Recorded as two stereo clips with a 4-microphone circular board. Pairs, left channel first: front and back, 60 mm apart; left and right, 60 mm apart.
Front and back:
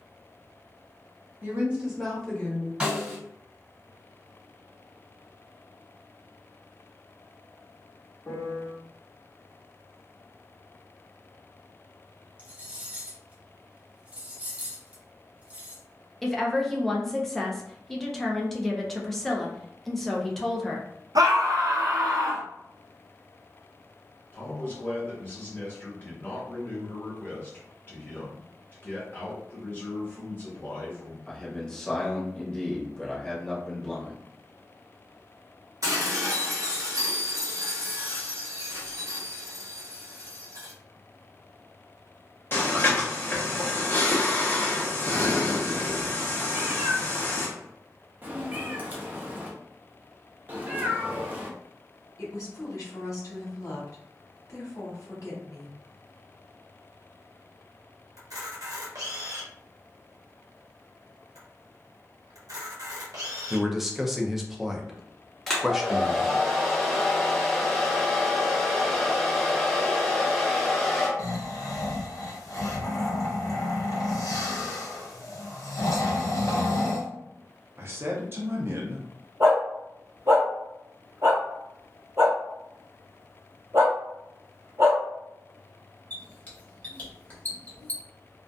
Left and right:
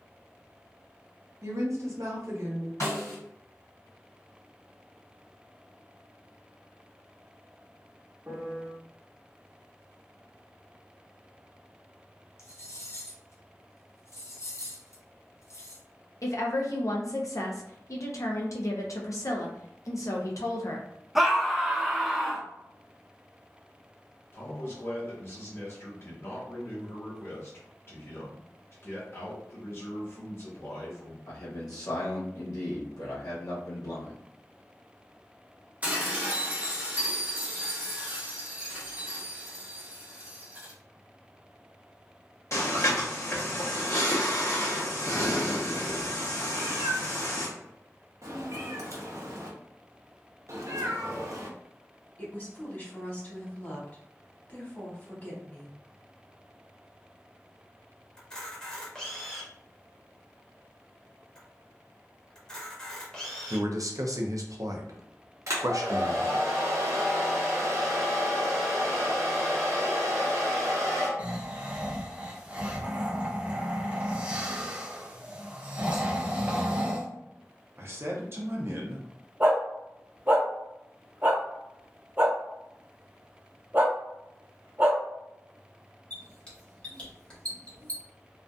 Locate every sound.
1.4 s a woman speaking: 125° right, 1.1 m; by 2.7 s 55° right, 1.0 m
2.8 s a snare drum: 115° left, 1.5 m
8.3 s a piano: 45° right, 0.9 m
12.4 s cutlery clinking: 120° left, 0.5 m
16.2 s a woman speaking: 85° left, 0.6 m
21.1 s a scream: straight behind, 0.5 m
24.3 s a man speaking: 50° left, 1.3 m
31.3 s a man speaking: 75° left, 1.0 m
35.8 s dishes clattering: 155° right, 0.9 m
42.5 s breathing: 55° left, 0.8 m
46.5 s a cat meowing: 120° right, 0.7 m
52.2 s a woman speaking: 30° left, 1.2 m
58.2 s a camera shutter: 165° left, 0.8 m
63.5 s a man speaking: 95° right, 0.5 m
65.5 s a hair dryer: 80° right, 0.8 m
71.2 s snoring: 20° right, 0.6 m
77.8 s a man speaking: 135° right, 0.6 m
79.4 s a dog barking: 150° right, 1.1 m
86.1 s a squeak: 35° left, 1.0 m